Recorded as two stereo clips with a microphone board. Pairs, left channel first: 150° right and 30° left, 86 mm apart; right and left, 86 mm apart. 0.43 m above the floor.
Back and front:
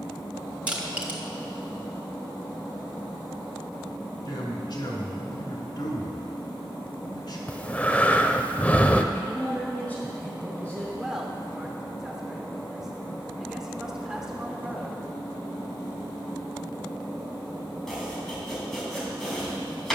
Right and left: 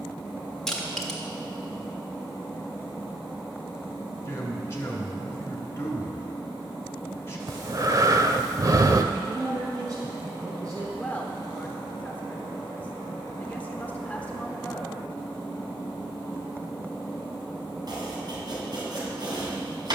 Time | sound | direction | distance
0.7 | crushing | 10° right | 1.3 m
4.2 | a man speaking | 140° right | 2 m
7.5 | breathing | 135° left | 0.5 m
9.1 | a man speaking | 140° left | 4 m
11.0 | a woman speaking | 45° right | 1.1 m
17.9 | chopping | 125° left | 3 m